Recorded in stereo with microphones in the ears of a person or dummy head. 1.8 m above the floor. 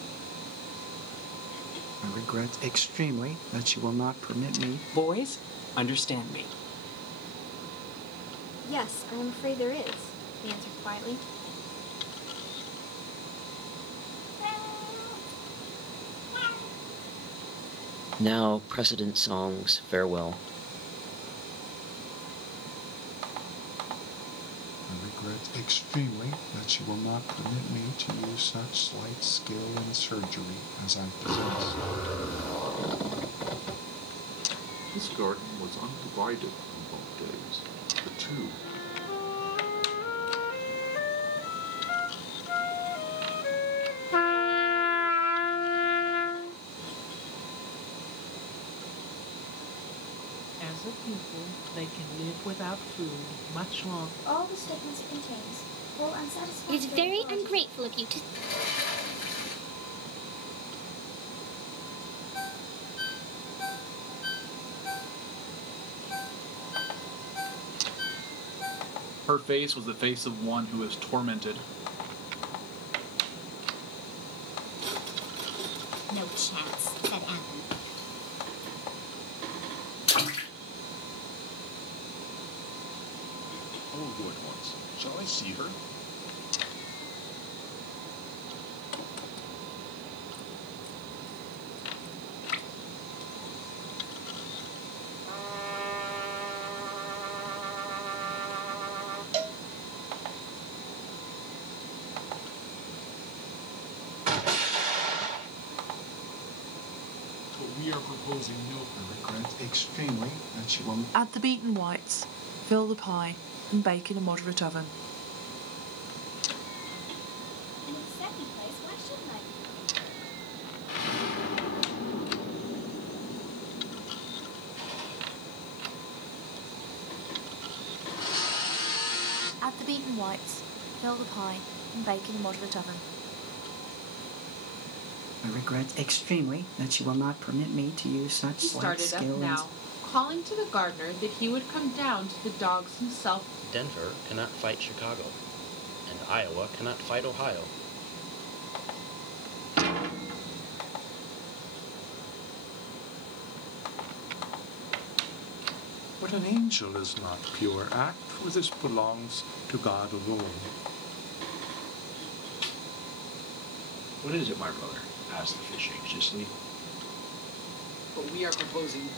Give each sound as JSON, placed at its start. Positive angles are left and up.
{"t": 2.0, "sound": "a man speaking", "side_deg": -40, "distance_m": 0.6}
{"t": 4.9, "sound": "a woman speaking", "side_deg": 25, "distance_m": 1.1}
{"t": 8.6, "sound": "a woman speaking", "side_deg": 15, "distance_m": 1.0}
{"t": 14.4, "sound": "a cat meowing", "side_deg": 35, "distance_m": 3.5}
{"t": 18.2, "sound": "a man speaking", "side_deg": -5, "distance_m": 0.6}
{"t": 24.9, "sound": "a man speaking", "side_deg": 65, "distance_m": 1.0}
{"t": 31.2, "sound": "a zipper", "side_deg": 5, "distance_m": 6.0}
{"t": 34.9, "sound": "a man speaking", "side_deg": -55, "distance_m": 1.3}
{"t": 38.6, "sound": "a flute", "side_deg": 45, "distance_m": 1.7}
{"t": 44.1, "sound": "a trumpet", "side_deg": 35, "distance_m": 3.5}
{"t": 50.6, "sound": "a woman speaking", "side_deg": 5, "distance_m": 1.4}
{"t": 54.2, "sound": "a woman speaking", "side_deg": 50, "distance_m": 3.5}
{"t": 56.7, "sound": "a woman speaking", "side_deg": -35, "distance_m": 0.7}
{"t": 58.3, "sound": "a sliding door", "side_deg": 45, "distance_m": 4.5}
{"t": 62.3, "sound": "a ringtone", "side_deg": 10, "distance_m": 6.5}
{"t": 69.3, "sound": "a man speaking", "side_deg": -30, "distance_m": 1.1}
{"t": 74.8, "sound": "a drawer", "side_deg": -25, "distance_m": 1.2}
{"t": 76.1, "sound": "a woman speaking", "side_deg": 65, "distance_m": 1.8}
{"t": 77.7, "sound": "a splash", "side_deg": 30, "distance_m": 2.5}
{"t": 83.9, "sound": "a man speaking", "side_deg": 30, "distance_m": 1.6}
{"t": 88.9, "sound": "a crack", "side_deg": 40, "distance_m": 1.1}
{"t": 95.3, "sound": "a trumpet", "side_deg": -30, "distance_m": 2.0}
{"t": 99.3, "sound": "a cowbell", "side_deg": -30, "distance_m": 1.0}
{"t": 104.3, "sound": "an explosion", "side_deg": -40, "distance_m": 2.0}
{"t": 107.6, "sound": "a man speaking", "side_deg": 70, "distance_m": 2.0}
{"t": 109.0, "sound": "a man speaking", "side_deg": -15, "distance_m": 2.0}
{"t": 111.1, "sound": "a woman speaking", "side_deg": -60, "distance_m": 0.8}
{"t": 117.9, "sound": "a woman speaking", "side_deg": 45, "distance_m": 3.0}
{"t": 120.9, "sound": "an explosion", "side_deg": 45, "distance_m": 2.0}
{"t": 124.8, "sound": "a gunshot", "side_deg": -15, "distance_m": 5.5}
{"t": 128.1, "sound": "a blender", "side_deg": 20, "distance_m": 2.5}
{"t": 129.6, "sound": "a woman speaking", "side_deg": -60, "distance_m": 0.9}
{"t": 135.4, "sound": "a man speaking", "side_deg": -45, "distance_m": 1.1}
{"t": 138.6, "sound": "a woman speaking", "side_deg": 15, "distance_m": 2.5}
{"t": 143.6, "sound": "a man speaking", "side_deg": -40, "distance_m": 1.0}
{"t": 149.8, "sound": "dishes clattering", "side_deg": -35, "distance_m": 1.6}
{"t": 156.2, "sound": "a man speaking", "side_deg": 60, "distance_m": 1.0}
{"t": 162.6, "sound": "a snare drum", "side_deg": 25, "distance_m": 4.0}
{"t": 164.2, "sound": "a man speaking", "side_deg": -5, "distance_m": 2.5}
{"t": 168.2, "sound": "a man speaking", "side_deg": 10, "distance_m": 6.0}